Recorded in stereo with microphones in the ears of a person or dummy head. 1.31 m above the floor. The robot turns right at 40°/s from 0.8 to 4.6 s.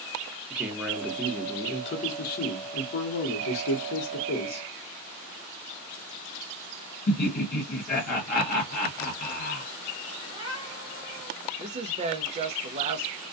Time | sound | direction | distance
0.5 | a man speaking | straight ahead | 0.9 m
7.1 | laughter | 45° left (ahead or behind) | 1.4 m
10.3 | a cat meowing | 35° right (ahead or behind) | 1.5 m
11.6 | a woman speaking | 35° right (ahead or behind) | 0.6 m